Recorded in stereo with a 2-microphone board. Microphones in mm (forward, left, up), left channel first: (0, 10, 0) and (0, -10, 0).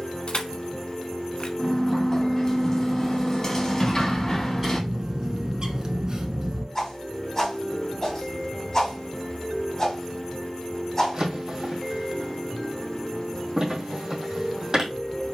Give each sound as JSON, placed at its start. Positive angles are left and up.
{"t": 0.3, "sound": "crushing", "side_deg": 60, "distance_m": 0.6}
{"t": 1.6, "sound": "a sliding door", "side_deg": 25, "distance_m": 1.1}
{"t": 3.8, "sound": "a bird", "side_deg": -35, "distance_m": 0.7}
{"t": 6.8, "sound": "a whoosh", "side_deg": 20, "distance_m": 1.5}
{"t": 11.0, "sound": "a drawer", "side_deg": -40, "distance_m": 1.8}